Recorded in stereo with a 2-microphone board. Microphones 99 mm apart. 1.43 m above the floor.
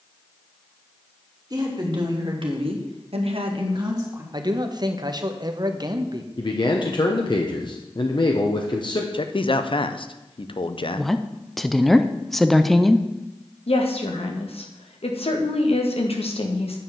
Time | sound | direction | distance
1.5 | a woman speaking | 40° right (ahead or behind) | 3 m
4.3 | a man speaking | 45° right (ahead or behind) | 1.0 m
6.4 | a man speaking | 50° left (ahead or behind) | 1.0 m
9.1 | a man speaking | 60° left (ahead or behind) | 0.8 m
11.0 | a woman speaking | 5° left (ahead or behind) | 0.5 m
13.7 | a woman speaking | 80° left | 1.7 m